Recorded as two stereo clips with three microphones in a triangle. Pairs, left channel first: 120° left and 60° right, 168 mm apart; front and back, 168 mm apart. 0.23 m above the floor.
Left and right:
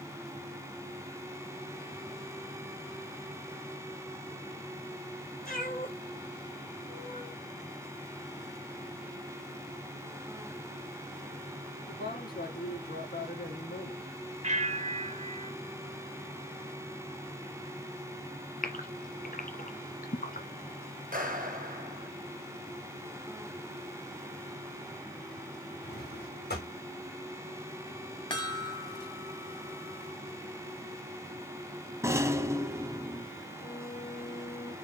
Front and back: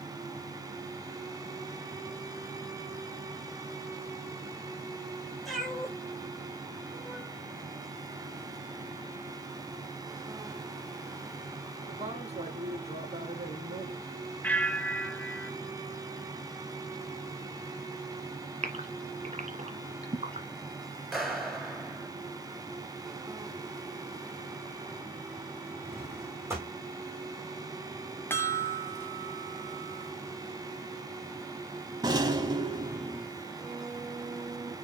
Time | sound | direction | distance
5.5 | a cat meowing | 90° left | 3 m
11.9 | a woman speaking | 135° left | 3.5 m
14.4 | a bell | 75° right | 0.8 m
18.6 | a gasp | 140° left | 1.7 m
21.1 | a clap | 90° right | 2.5 m
25.8 | a drawer | 105° left | 4.5 m
28.3 | a chime | 70° left | 1.9 m
32.0 | a rattle | 125° right | 1.2 m
33.6 | a flute | 115° left | 3 m